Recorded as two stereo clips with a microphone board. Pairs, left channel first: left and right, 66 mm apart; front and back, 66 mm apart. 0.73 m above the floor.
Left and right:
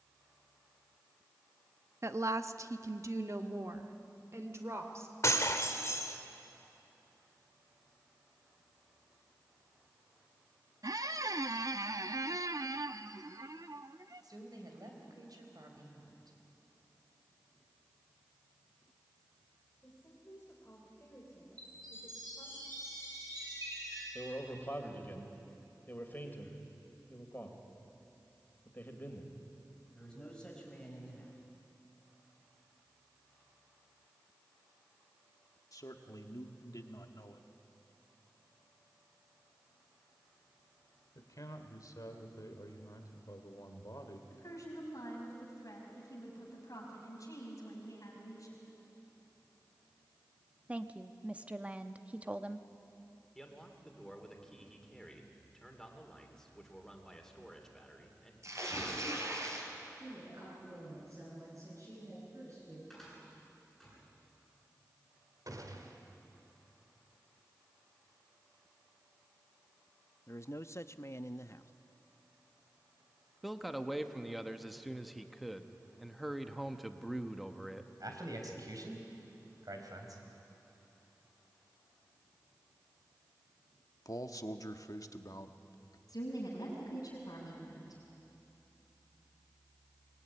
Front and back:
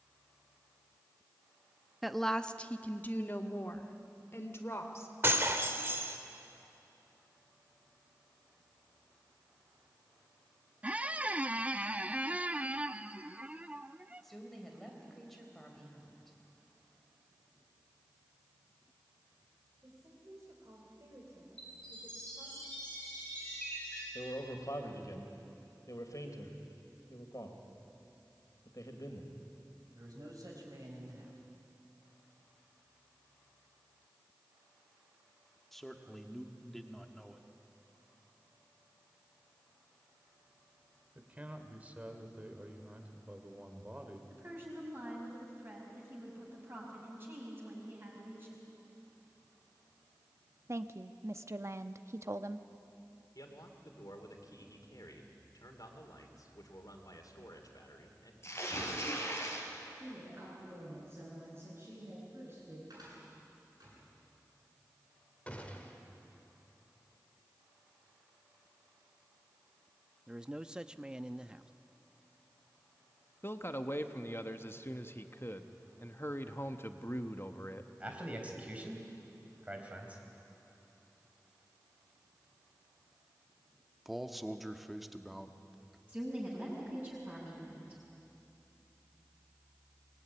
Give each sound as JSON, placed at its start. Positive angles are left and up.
{"t": 2.0, "sound": "a woman speaking", "azimuth_deg": -90, "distance_m": 0.7}
{"t": 5.2, "sound": "breaking glass", "azimuth_deg": 130, "distance_m": 1.4}
{"t": 10.8, "sound": "a squeak", "azimuth_deg": -110, "distance_m": 0.5}
{"t": 14.2, "sound": "a woman speaking", "azimuth_deg": -85, "distance_m": 4.0}
{"t": 19.8, "sound": "a woman speaking", "azimuth_deg": 150, "distance_m": 3.5}
{"t": 21.6, "sound": "a chime", "azimuth_deg": -75, "distance_m": 7.5}
{"t": 24.1, "sound": "a man speaking", "azimuth_deg": 30, "distance_m": 2.5}
{"t": 29.9, "sound": "a man speaking", "azimuth_deg": 165, "distance_m": 5.0}
{"t": 35.7, "sound": "a man speaking", "azimuth_deg": 85, "distance_m": 1.7}
{"t": 41.1, "sound": "a man speaking", "azimuth_deg": 115, "distance_m": 2.0}
{"t": 44.3, "sound": "a woman speaking", "azimuth_deg": 125, "distance_m": 5.5}
{"t": 50.7, "sound": "a woman speaking", "azimuth_deg": -150, "distance_m": 0.9}
{"t": 53.4, "sound": "a man speaking", "azimuth_deg": 5, "distance_m": 3.0}
{"t": 58.4, "sound": "tearing paper", "azimuth_deg": -50, "distance_m": 3.5}
{"t": 60.0, "sound": "a woman speaking", "azimuth_deg": -130, "distance_m": 10.0}
{"t": 62.9, "sound": "a cupboard door", "azimuth_deg": 175, "distance_m": 9.5}
{"t": 65.5, "sound": "a gunshot", "azimuth_deg": -70, "distance_m": 2.0}
{"t": 70.3, "sound": "a man speaking", "azimuth_deg": 105, "distance_m": 0.6}
{"t": 73.4, "sound": "a man speaking", "azimuth_deg": -5, "distance_m": 1.0}
{"t": 78.0, "sound": "a man speaking", "azimuth_deg": -110, "distance_m": 3.5}
{"t": 84.0, "sound": "a man speaking", "azimuth_deg": 90, "distance_m": 1.1}
{"t": 86.1, "sound": "a woman speaking", "azimuth_deg": 115, "distance_m": 6.0}